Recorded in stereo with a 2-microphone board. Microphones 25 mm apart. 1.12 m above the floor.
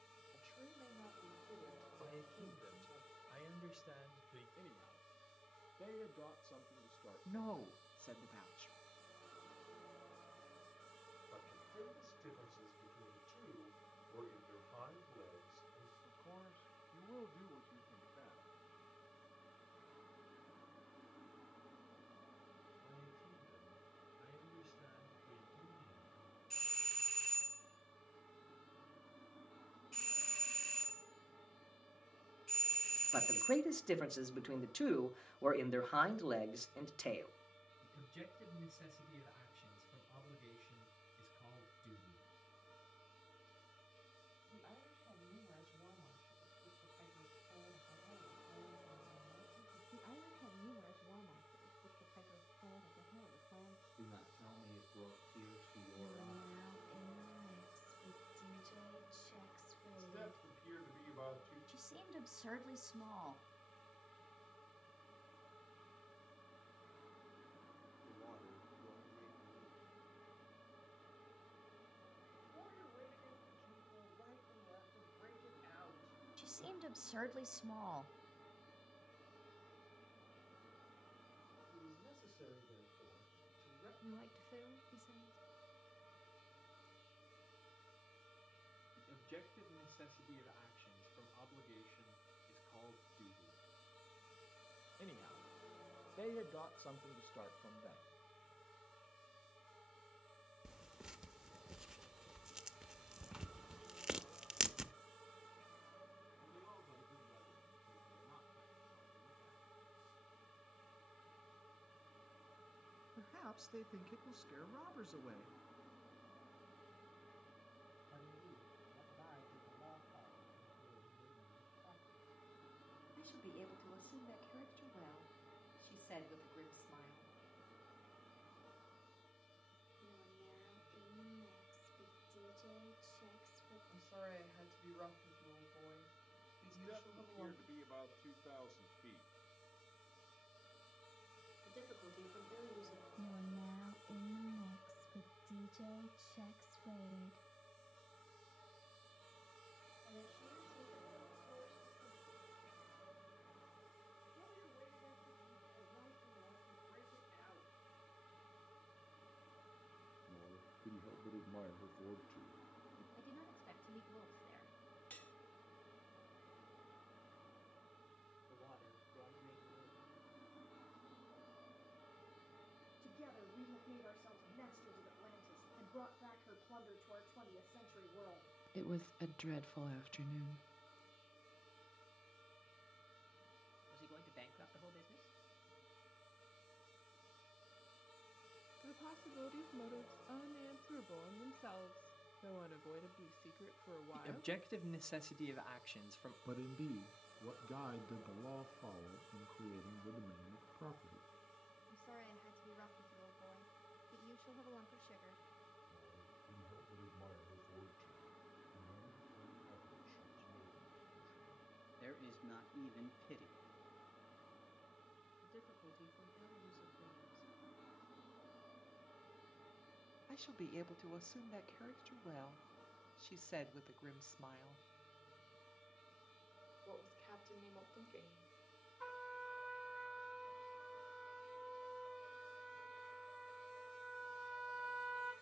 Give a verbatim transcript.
A tree may not be fitted to by a kingdom. I understand. Anyhow, they had got something to start with. No, said the pouch. But the greatest differences between the two were in their hind legs and feet. Of course, you will do what you think best. By a kingdom, I understand a union. But the greatest differences between the two were in their hind legs and tail. The objective necessity of actions from obligation is called duty. The Irish had numerous war marshes, which the Pipers pled ahead of the clans in their marches. The Irish had numerous war marches, which the Pipers pled at the head of the clans. Do not tell me it brought tears to your eyes. You're now in the mix with D J Chex Wade. Steps appear to be about two. It just seemed absurdly small. The water going great blue. Throw your weight against the table, right and left, and break it out. It just seemed absurdly small. It is necessary, therefore, to rec- You like to fiddle, he says. The objective necessity of actions from obligation is called duty. Anyhow, they had got something to start from then. And they all got a good weather because they had not kept themselves to look at. Perhaps they think it will scare robbers away. But indeed, what guide did the law follow in creating their unique practice? I shall be able to assume that character well, she said with a grim smile. You're now in the mix with D J Chex Wade. I'm sorry I had to be rough with you, old boy. The steps appear to be about two thousand feet. The difficulty from ill-using. You're now in the mix with D J Chex Wade. And that sheer centripetal force vicinity. Throw your weight against the table, right and left, and break it out. Nor could he help but admire her fortitude. I did not expect to meet wolves there. The water growing great blue. Together we have made ourselves masters of Atlantis and brought back her plunder to our twentieth century world. It was a dreadful afternoon. Was he going to bankrupt the whole business? The possibility of motives unanswerable in themselves, though unavoidably secret for a while. The objective necessity of actions from... But indeed, what guide did the law follow in creating the domain of property? I'm sorry I had to be rough with you, old boy, but you shall have a lump of sugar. Nor could he help but admire her fortitude, the undeterred effort she was making to push on. There is not even pity. The difficulty from ill use of names. I shall be able to assume that character well, she said with a grim smile. What was Captain Nemo thinking?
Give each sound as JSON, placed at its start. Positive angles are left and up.
{"t": 0.3, "sound": "a woman speaking", "side_deg": 15, "distance_m": 2.5}
{"t": 2.0, "sound": "a man speaking", "side_deg": -10, "distance_m": 1.2}
{"t": 4.6, "sound": "a man speaking", "side_deg": 35, "distance_m": 1.3}
{"t": 7.2, "sound": "a woman speaking", "side_deg": 45, "distance_m": 1.1}
{"t": 11.3, "sound": "a man speaking", "side_deg": 10, "distance_m": 7.0}
{"t": 16.0, "sound": "a man speaking", "side_deg": 75, "distance_m": 1.7}
{"t": 22.8, "sound": "a man speaking", "side_deg": -5, "distance_m": 6.5}
{"t": 26.5, "sound": "a doorbell", "side_deg": 15, "distance_m": 0.9}
{"t": 33.1, "sound": "a man speaking", "side_deg": 20, "distance_m": 1.7}
{"t": 37.8, "sound": "a man speaking", "side_deg": -5, "distance_m": 9.5}
{"t": 44.5, "sound": "a woman speaking", "side_deg": 10, "distance_m": 7.5}
{"t": 49.9, "sound": "a woman speaking", "side_deg": 65, "distance_m": 1.3}
{"t": 54.0, "sound": "a man speaking", "side_deg": 50, "distance_m": 3.5}
{"t": 55.9, "sound": "a woman speaking", "side_deg": 20, "distance_m": 8.0}
{"t": 59.9, "sound": "a man speaking", "side_deg": 45, "distance_m": 5.5}
{"t": 61.7, "sound": "a woman speaking", "side_deg": -10, "distance_m": 2.0}
{"t": 68.1, "sound": "a man speaking", "side_deg": 10, "distance_m": 1.6}
{"t": 72.5, "sound": "a woman speaking", "side_deg": 15, "distance_m": 2.5}
{"t": 76.4, "sound": "a woman speaking", "side_deg": -25, "distance_m": 0.8}
{"t": 81.7, "sound": "a man speaking", "side_deg": 25, "distance_m": 3.5}
{"t": 84.0, "sound": "a woman speaking", "side_deg": -10, "distance_m": 1.0}
{"t": 89.0, "sound": "a man speaking", "side_deg": 60, "distance_m": 2.5}
{"t": 95.0, "sound": "a man speaking", "side_deg": 75, "distance_m": 0.8}
{"t": 100.7, "sound": "tearing paper", "side_deg": -20, "distance_m": 0.7}
{"t": 106.4, "sound": "a man speaking", "side_deg": 0, "distance_m": 8.5}
{"t": 113.2, "sound": "a man speaking", "side_deg": -15, "distance_m": 1.2}
{"t": 118.1, "sound": "a man speaking", "side_deg": 5, "distance_m": 6.5}
{"t": 123.2, "sound": "a woman speaking", "side_deg": 70, "distance_m": 3.0}
{"t": 130.0, "sound": "a woman speaking", "side_deg": 15, "distance_m": 2.5}
{"t": 133.9, "sound": "a woman speaking", "side_deg": 10, "distance_m": 5.5}
{"t": 136.7, "sound": "a man speaking", "side_deg": 20, "distance_m": 1.5}
{"t": 141.7, "sound": "a woman speaking", "side_deg": 15, "distance_m": 3.0}
{"t": 143.2, "sound": "a woman speaking", "side_deg": -10, "distance_m": 1.1}
{"t": 150.0, "sound": "a woman speaking", "side_deg": 0, "distance_m": 6.0}
{"t": 154.3, "sound": "a woman speaking", "side_deg": 60, "distance_m": 2.0}
{"t": 160.3, "sound": "a man speaking", "side_deg": 40, "distance_m": 0.9}
{"t": 163.2, "sound": "a woman speaking", "side_deg": 70, "distance_m": 1.9}
{"t": 165.1, "sound": "cutlery clinking", "side_deg": 70, "distance_m": 0.9}
{"t": 168.5, "sound": "a man speaking", "side_deg": 50, "distance_m": 4.0}
{"t": 173.0, "sound": "a woman speaking", "side_deg": 45, "distance_m": 2.5}
{"t": 178.7, "sound": "a woman speaking", "side_deg": 45, "distance_m": 0.8}
{"t": 183.9, "sound": "a man speaking", "side_deg": 40, "distance_m": 1.5}
{"t": 188.8, "sound": "a woman speaking", "side_deg": 55, "distance_m": 0.7}
{"t": 194.1, "sound": "a man speaking", "side_deg": 25, "distance_m": 0.9}
{"t": 196.4, "sound": "a man speaking", "side_deg": -35, "distance_m": 1.1}
{"t": 201.9, "sound": "a woman speaking", "side_deg": 50, "distance_m": 1.3}
{"t": 205.9, "sound": "a man speaking", "side_deg": 20, "distance_m": 7.0}
{"t": 212.0, "sound": "a man speaking", "side_deg": 40, "distance_m": 1.5}
{"t": 215.4, "sound": "a woman speaking", "side_deg": 40, "distance_m": 2.0}
{"t": 220.3, "sound": "a woman speaking", "side_deg": 40, "distance_m": 0.9}
{"t": 226.8, "sound": "a woman speaking", "side_deg": 30, "distance_m": 3.0}
{"t": 229.0, "sound": "a trumpet", "side_deg": -5, "distance_m": 4.5}